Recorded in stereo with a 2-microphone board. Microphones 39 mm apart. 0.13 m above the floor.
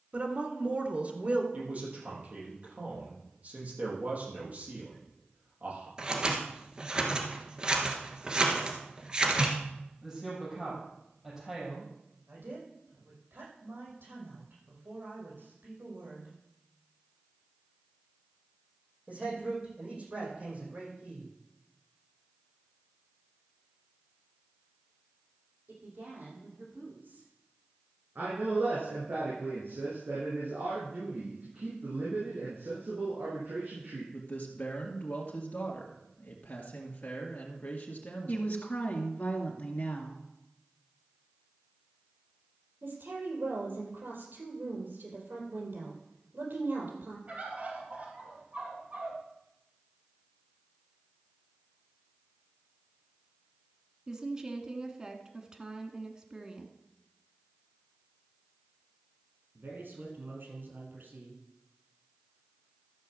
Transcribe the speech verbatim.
But among mortals, will. It was a truncated cone, since there was no ceiling. A ho- The silver cup, a tale. If I did, I would cut my tongue out before I would speak a word. His head drooped, and each breath came as a great heave. It began with her boots. I no less emphatically insist that it is our duty to keep the limited and sensible arbitration treaty. With this baron dwelt his daughter, a passing fair and gracious damsel. He was crying violently now. Miss Terry rose and crossed two rooms to the front window, looking out upon... Disenchanting effect of time and experience. Very swift motions unperceived.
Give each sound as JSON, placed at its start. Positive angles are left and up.
{"t": 0.1, "sound": "a woman speaking", "side_deg": -35, "distance_m": 1.8}
{"t": 1.5, "sound": "a man speaking", "side_deg": -40, "distance_m": 4.0}
{"t": 6.0, "sound": "scissors", "side_deg": -25, "distance_m": 1.7}
{"t": 10.0, "sound": "a woman speaking", "side_deg": -10, "distance_m": 4.5}
{"t": 12.3, "sound": "a woman speaking", "side_deg": -65, "distance_m": 5.5}
{"t": 19.1, "sound": "a man speaking", "side_deg": -40, "distance_m": 6.5}
{"t": 25.7, "sound": "a woman speaking", "side_deg": -55, "distance_m": 6.5}
{"t": 28.1, "sound": "a man speaking", "side_deg": -75, "distance_m": 5.5}
{"t": 34.1, "sound": "a man speaking", "side_deg": 55, "distance_m": 2.0}
{"t": 38.3, "sound": "a woman speaking", "side_deg": 50, "distance_m": 1.6}
{"t": 42.8, "sound": "a woman speaking", "side_deg": -65, "distance_m": 3.5}
{"t": 47.3, "sound": "a bird", "side_deg": -40, "distance_m": 3.0}
{"t": 54.1, "sound": "a woman speaking", "side_deg": -20, "distance_m": 1.2}
{"t": 59.5, "sound": "a man speaking", "side_deg": -65, "distance_m": 4.5}